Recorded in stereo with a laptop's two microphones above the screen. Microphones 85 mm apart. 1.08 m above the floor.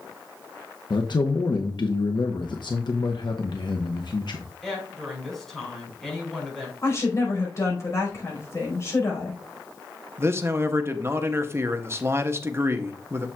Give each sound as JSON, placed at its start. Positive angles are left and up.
{"t": 0.9, "sound": "a man speaking", "side_deg": 65, "distance_m": 0.9}
{"t": 4.6, "sound": "a woman speaking", "side_deg": 5, "distance_m": 5.5}
{"t": 6.8, "sound": "a woman speaking", "side_deg": 35, "distance_m": 4.5}
{"t": 10.2, "sound": "a man speaking", "side_deg": -30, "distance_m": 0.6}